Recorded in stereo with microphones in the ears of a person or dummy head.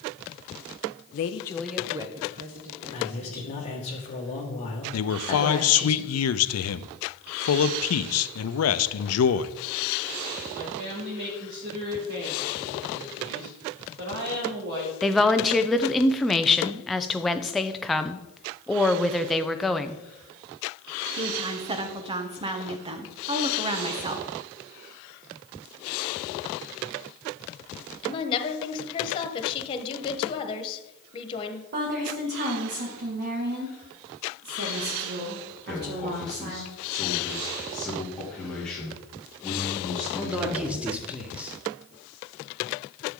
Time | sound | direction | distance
1.1 | a woman speaking | 50° left (ahead or behind) | 0.5 m
2.9 | a man speaking | 40° left (ahead or behind) | 2 m
4.9 | a man speaking | 75° left (ahead or behind) | 0.6 m
10.5 | a woman speaking | 60° right (ahead or behind) | 2.5 m
15.0 | a woman speaking | 5° left (ahead or behind) | 0.6 m
21.2 | a woman speaking | 25° right (ahead or behind) | 1.0 m
28.0 | a woman speaking | 30° left (ahead or behind) | 1.2 m
31.7 | a woman speaking | 55° right (ahead or behind) | 2.0 m
35.7 | a man speaking | 10° left (ahead or behind) | 3 m
40.1 | a man speaking | 10° right (ahead or behind) | 1.4 m